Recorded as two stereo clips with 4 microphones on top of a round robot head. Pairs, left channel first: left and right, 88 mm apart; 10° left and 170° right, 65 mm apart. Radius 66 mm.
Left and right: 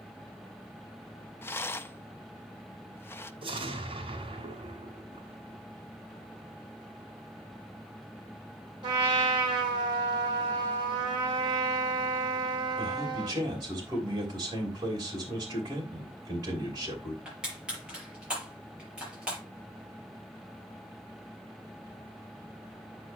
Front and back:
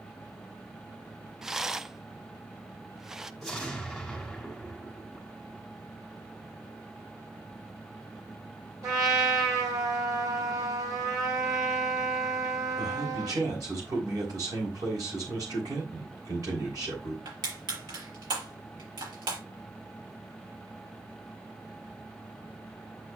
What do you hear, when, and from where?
1.4 s a rattle: 115° left, 0.7 m
3.4 s an explosion: 85° right, 3 m
8.8 s a trumpet: 125° right, 3.5 m
12.8 s a man speaking: 135° right, 4 m
17.2 s crushing: 170° right, 5 m